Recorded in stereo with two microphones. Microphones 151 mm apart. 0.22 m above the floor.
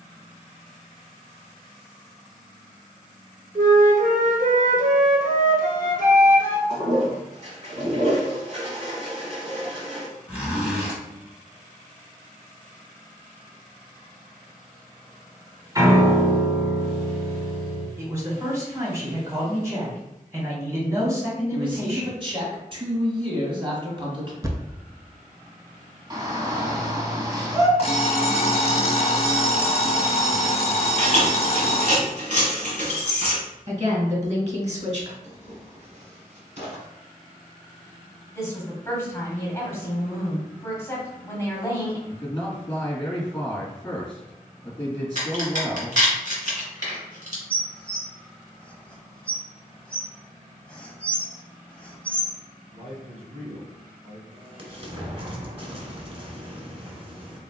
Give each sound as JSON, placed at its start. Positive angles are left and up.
{"t": 3.5, "sound": "a flute", "side_deg": -60, "distance_m": 1.0}
{"t": 6.7, "sound": "a toilet flushing", "side_deg": -45, "distance_m": 1.1}
{"t": 10.3, "sound": "a zipper", "side_deg": -10, "distance_m": 1.5}
{"t": 15.8, "sound": "a piano", "side_deg": -25, "distance_m": 1.8}
{"t": 18.0, "sound": "a man speaking", "side_deg": -20, "distance_m": 1.5}
{"t": 21.5, "sound": "a man speaking", "side_deg": -35, "distance_m": 1.5}
{"t": 24.4, "sound": "a thud", "side_deg": -25, "distance_m": 0.6}
{"t": 26.1, "sound": "a shout", "side_deg": -30, "distance_m": 1.4}
{"t": 27.8, "sound": "an alarm clock", "side_deg": 45, "distance_m": 1.1}
{"t": 31.0, "sound": "keys jangling", "side_deg": -55, "distance_m": 2.0}
{"t": 33.7, "sound": "a woman speaking", "side_deg": -50, "distance_m": 1.8}
{"t": 35.2, "sound": "tearing paper", "side_deg": -55, "distance_m": 1.2}
{"t": 38.4, "sound": "a woman speaking", "side_deg": 20, "distance_m": 1.4}
{"t": 42.1, "sound": "a man speaking", "side_deg": 15, "distance_m": 1.5}
{"t": 45.1, "sound": "a crack", "side_deg": -60, "distance_m": 1.9}
{"t": 47.5, "sound": "dishes clattering", "side_deg": 10, "distance_m": 0.8}
{"t": 52.7, "sound": "a man speaking", "side_deg": -50, "distance_m": 1.9}
{"t": 54.3, "sound": "an explosion", "side_deg": -40, "distance_m": 1.0}